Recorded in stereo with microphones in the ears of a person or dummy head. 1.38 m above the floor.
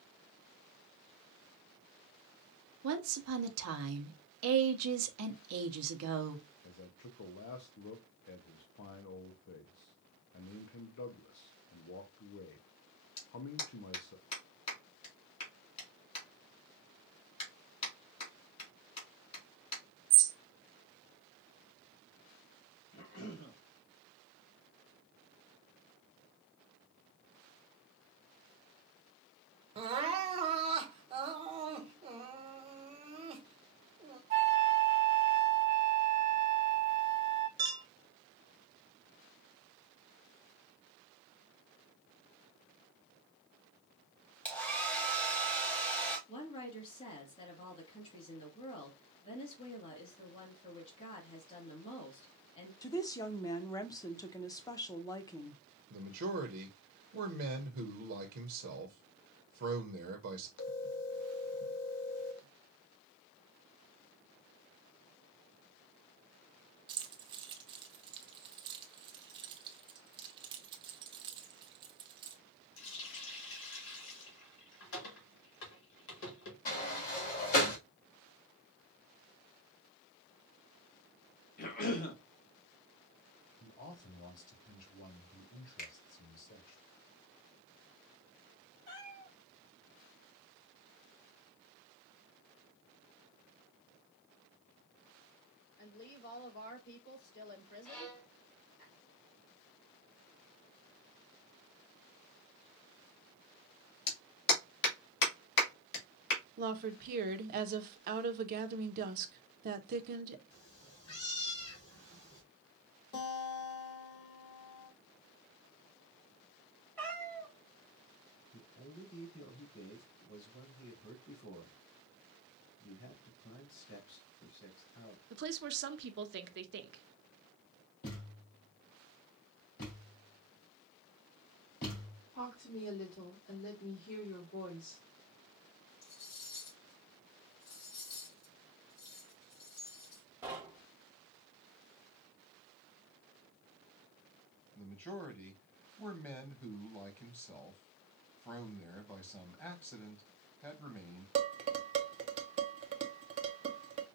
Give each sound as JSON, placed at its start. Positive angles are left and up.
{"t": 2.8, "sound": "a woman speaking", "side_deg": -80, "distance_m": 0.7}
{"t": 6.6, "sound": "a man speaking", "side_deg": 60, "distance_m": 0.5}
{"t": 13.2, "sound": "a clap", "side_deg": 35, "distance_m": 2.5}
{"t": 20.1, "sound": "a bird", "side_deg": -55, "distance_m": 0.9}
{"t": 22.9, "sound": "a cough", "side_deg": 55, "distance_m": 3.0}
{"t": 29.8, "sound": "crying", "side_deg": -30, "distance_m": 0.8}
{"t": 34.3, "sound": "a flute", "side_deg": -35, "distance_m": 0.6}
{"t": 37.6, "sound": "a clink", "side_deg": -15, "distance_m": 0.6}
{"t": 44.5, "sound": "a hair dryer", "side_deg": 5, "distance_m": 1.0}
{"t": 46.3, "sound": "a woman speaking", "side_deg": 35, "distance_m": 2.0}
{"t": 52.8, "sound": "a woman speaking", "side_deg": 15, "distance_m": 0.6}
{"t": 55.9, "sound": "a man speaking", "side_deg": -60, "distance_m": 0.9}
{"t": 60.6, "sound": "a phone ringing", "side_deg": 60, "distance_m": 0.9}
{"t": 66.9, "sound": "keys jangling", "side_deg": -25, "distance_m": 0.7}
{"t": 72.8, "sound": "a running tap", "side_deg": 75, "distance_m": 1.9}
{"t": 76.7, "sound": "a sliding door", "side_deg": 50, "distance_m": 2.5}
{"t": 81.6, "sound": "a cough", "side_deg": 50, "distance_m": 1.2}
{"t": 83.6, "sound": "a man speaking", "side_deg": 45, "distance_m": 2.5}
{"t": 85.8, "sound": "a finger snap", "side_deg": 45, "distance_m": 1.3}
{"t": 88.9, "sound": "a cat meowing", "side_deg": 65, "distance_m": 3.0}
{"t": 95.8, "sound": "a woman speaking", "side_deg": 60, "distance_m": 3.0}
{"t": 97.8, "sound": "a violin", "side_deg": 15, "distance_m": 1.6}
{"t": 104.1, "sound": "a clap", "side_deg": 60, "distance_m": 1.7}
{"t": 106.6, "sound": "a woman speaking", "side_deg": -45, "distance_m": 0.7}
{"t": 110.5, "sound": "a cat meowing", "side_deg": 35, "distance_m": 2.5}
{"t": 113.1, "sound": "a guitar", "side_deg": 55, "distance_m": 1.7}
{"t": 117.0, "sound": "a cat meowing", "side_deg": 5, "distance_m": 1.2}
{"t": 118.5, "sound": "a man speaking", "side_deg": 65, "distance_m": 3.0}
{"t": 125.3, "sound": "a woman speaking", "side_deg": -55, "distance_m": 0.7}
{"t": 128.0, "sound": "a thud", "side_deg": 55, "distance_m": 2.0}
{"t": 132.3, "sound": "a woman speaking", "side_deg": 60, "distance_m": 1.9}
{"t": 136.0, "sound": "cutlery clinking", "side_deg": 55, "distance_m": 3.0}
{"t": 140.4, "sound": "knocking", "side_deg": -10, "distance_m": 0.9}
{"t": 144.8, "sound": "a man speaking", "side_deg": 10, "distance_m": 1.1}
{"t": 151.3, "sound": "dishes clattering", "side_deg": -35, "distance_m": 0.6}